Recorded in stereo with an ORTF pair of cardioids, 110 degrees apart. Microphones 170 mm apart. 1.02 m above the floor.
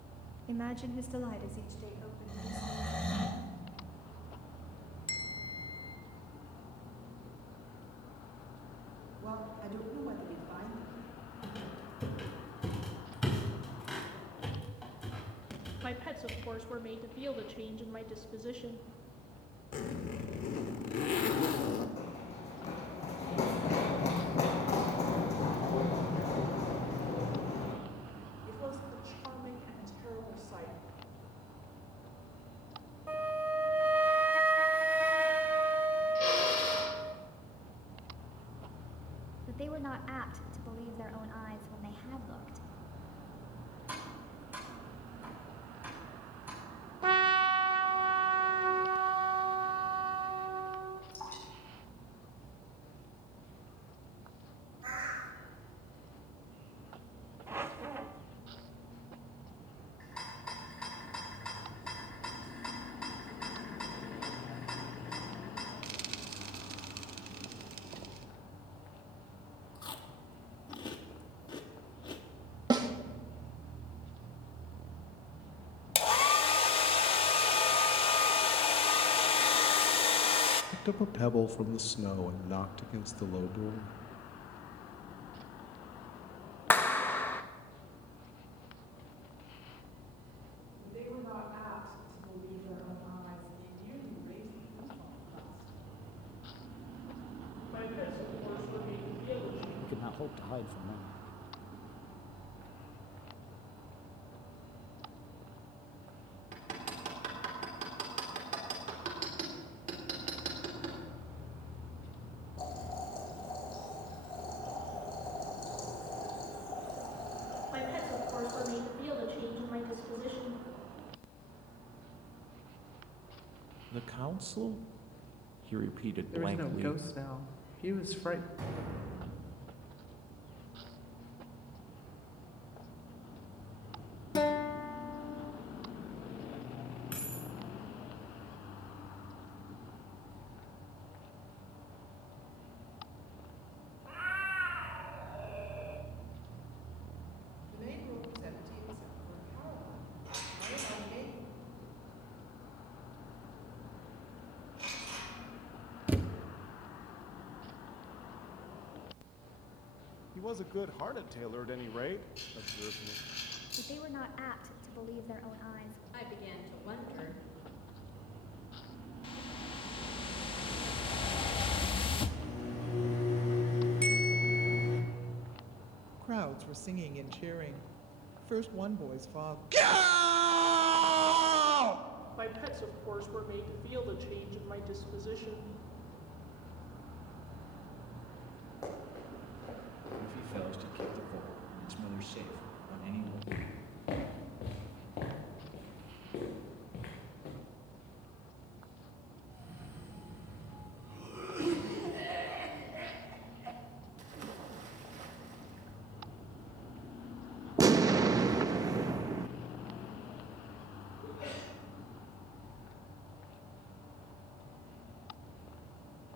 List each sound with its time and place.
0.5 s a woman speaking: 25° right, 0.5 m; by 3.3 s 25° left, 4 m
2.3 s snoring: 5° left, 2.5 m
5.1 s a bell: 30° left, 1.4 m
9.2 s a woman speaking: 70° right, 3.5 m
11.4 s a squeak: straight ahead, 5 m
15.8 s a woman speaking: 5° right, 1.3 m
19.7 s a zipper: 55° left, 1.5 m
22.0 s running footsteps: 40° left, 3 m
28.5 s a woman speaking: 20° right, 3.5 m
33.1 s a flute: 10° right, 0.6 m
36.1 s a drill: 55° left, 4.5 m
39.5 s a woman speaking: 5° right, 1.3 m
43.9 s tapping: 10° right, 7.5 m
47.0 s a trumpet: 30° right, 0.9 m
51.1 s dripping: 10° left, 7.5 m
54.8 s a bird: 30° right, 4.5 m
57.5 s a squeak: 15° right, 0.5 m
60.0 s a rattle: 5° left, 6.5 m
65.8 s frying: 65° right, 1.1 m
69.8 s chewing: 25° left, 1.3 m
72.7 s a snare drum: 25° right, 1.3 m
76.0 s a hair dryer: 35° left, 0.7 m
80.7 s a man speaking: 35° left, 0.7 m
86.7 s a clap: 10° left, 1.0 m
90.8 s a woman speaking: 40° right, 6 m
93.6 s a woman speaking: 40° right, 5.5 m
97.7 s a woman speaking: 65° left, 4.5 m
99.8 s a man speaking: 30° left, 0.5 m
106.5 s hammering: 50° right, 3 m
112.6 s boiling: 35° left, 4.5 m
117.7 s a woman speaking: 10° right, 7.5 m
123.9 s a man speaking: 35° right, 0.8 m
126.3 s a woman speaking: 10° left, 1.3 m
128.6 s an explosion: 20° right, 7 m
134.3 s a guitar: 25° left, 1.3 m
137.1 s a dropped coin: 10° left, 4.5 m
144.1 s a cat meowing: 10° right, 2.5 m
147.7 s a woman speaking: 70° right, 4.5 m
150.2 s a rattle: 35° right, 7 m
156.1 s a thud: 10° right, 0.8 m
160.3 s a man speaking: 25° left, 0.6 m
162.4 s breathing: 35° left, 6.5 m
163.8 s a woman speaking: 60° left, 1.2 m
166.1 s a woman speaking: 70° left, 3.5 m
169.2 s a whoosh: 30° left, 0.8 m
172.4 s a microwave: 45° left, 2.0 m
174.0 s a bell: 5° left, 7 m
176.2 s a woman speaking: 40° right, 0.8 m
179.7 s a scream: 40° right, 0.6 m
182.4 s a woman speaking: 25° right, 2 m
188.8 s running footsteps: 20° left, 7.5 m
190.2 s a man speaking: 70° right, 2.0 m
193.5 s footsteps: 65° left, 5 m
199.5 s a cough: 15° right, 7 m
204.2 s a splash: 50° right, 1.4 m
207.8 s an explosion: 20° right, 0.5 m
211.2 s a sneeze: 65° left, 4.5 m